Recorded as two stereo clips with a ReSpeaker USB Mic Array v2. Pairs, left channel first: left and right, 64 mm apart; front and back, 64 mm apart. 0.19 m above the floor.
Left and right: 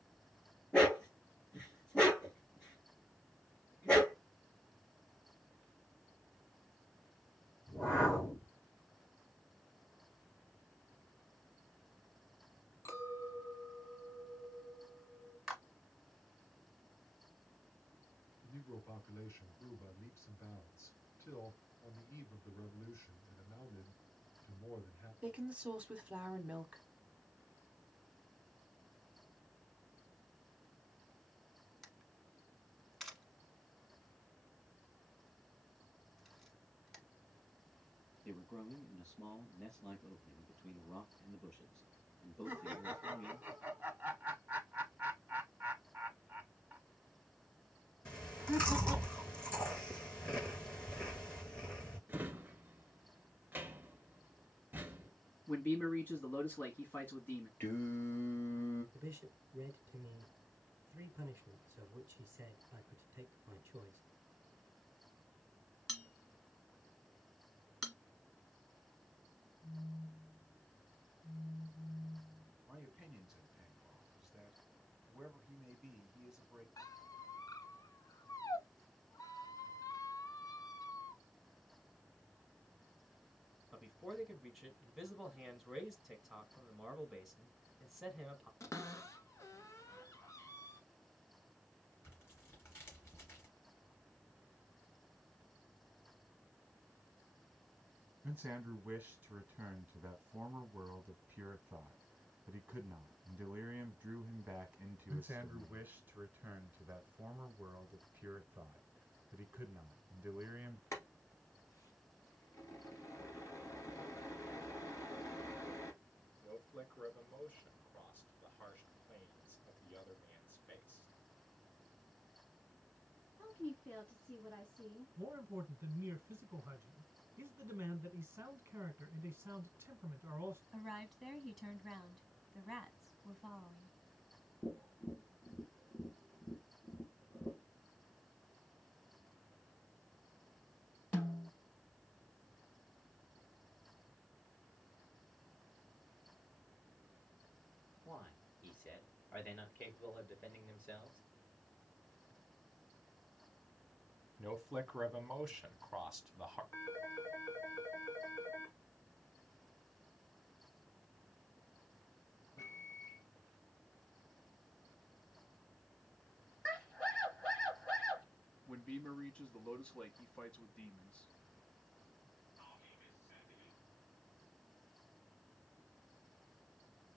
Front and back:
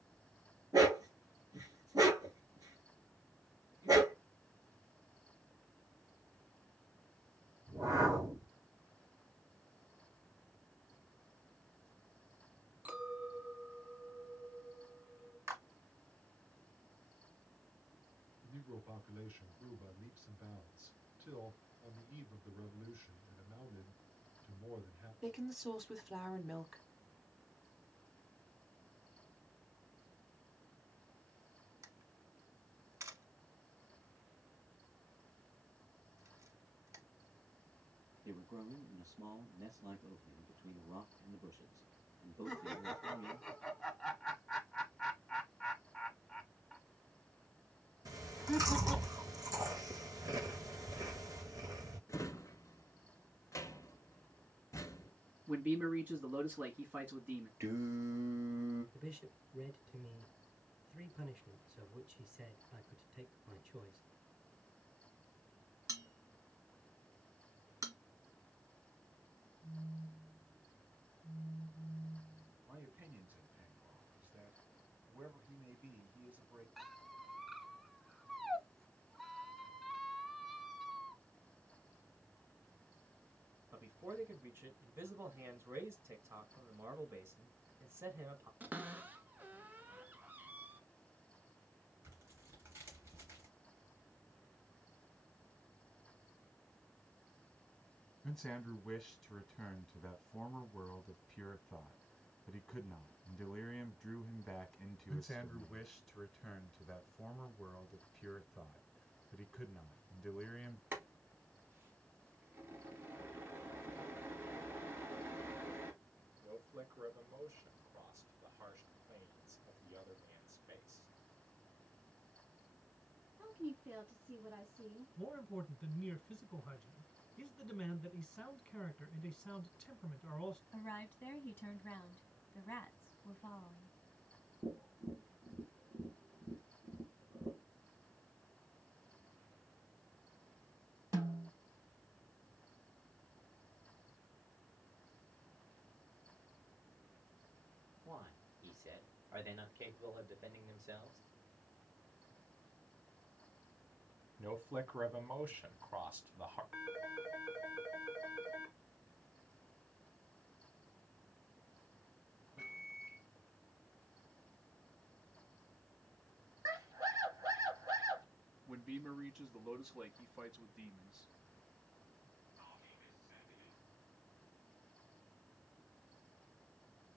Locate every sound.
0.7 s a dog barking: 160° left, 4 m
7.7 s a whoosh: 150° left, 2.5 m
12.8 s a clink: 115° left, 1.4 m
15.5 s a clap: straight behind, 1.7 m
18.4 s a man speaking: 125° left, 2.5 m
25.2 s a woman speaking: 100° right, 1.0 m
31.8 s a camera shutter: 175° left, 0.9 m
38.2 s a man speaking: 165° left, 3.5 m
42.5 s laughter: 85° right, 1.1 m
48.0 s chewing: 160° left, 4 m
52.1 s a drawer: 30° right, 0.6 m
55.5 s a man speaking: 130° left, 1.4 m
57.6 s singing: 145° left, 1.8 m
58.9 s a man speaking: 100° right, 1.0 m
65.9 s a bell: 170° left, 2 m
69.6 s a phone buzzing: 130° left, 1.6 m
72.7 s a man speaking: 165° right, 1.2 m
76.8 s a squeak: 90° left, 0.5 m
83.7 s a man speaking: straight behind, 1.3 m
88.6 s a cupboard door: 120° left, 0.8 m
92.0 s tearing paper: 140° left, 3.5 m
98.2 s a man speaking: 75° right, 1.6 m
105.1 s a man speaking: 80° right, 1.1 m
110.9 s boiling: 125° left, 1.7 m
116.4 s a man speaking: 150° left, 2 m
123.4 s a woman speaking: 135° left, 1.7 m
125.2 s a man speaking: 70° right, 1.2 m
130.7 s a woman speaking: straight ahead, 1.1 m
134.6 s tapping: 155° left, 1.4 m
141.1 s a snare drum: 150° left, 3.5 m
148.1 s a man speaking: 150° left, 3 m
154.4 s a man speaking: 165° right, 1.1 m
156.7 s a phone ringing: 120° left, 1.4 m
162.6 s a microwave: 115° left, 1.7 m
166.7 s a scream: 155° left, 3 m
168.7 s a man speaking: 120° left, 1.0 m
172.6 s whispering: 135° left, 3 m